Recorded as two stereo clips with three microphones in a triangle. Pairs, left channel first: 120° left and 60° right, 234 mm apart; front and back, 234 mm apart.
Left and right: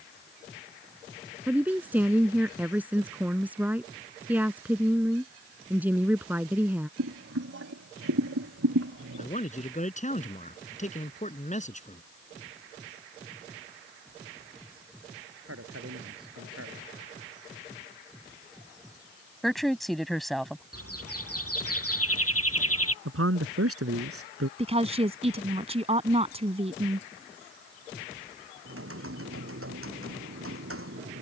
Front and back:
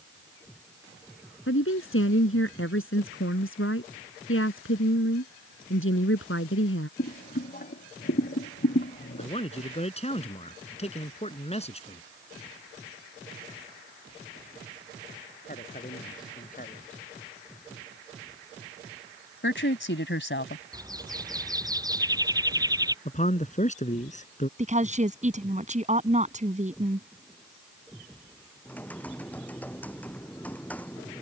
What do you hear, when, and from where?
1.5 s a woman speaking: 25° left
7.0 s boiling: 50° right
9.2 s a man speaking: 60° left
15.4 s a man speaking: 55° right
19.4 s a woman speaking: 30° left
20.7 s a bird: 105° left
23.1 s a man speaking: 60° right
24.6 s a woman speaking: 125° right
28.6 s typing on a keyboard: 85° right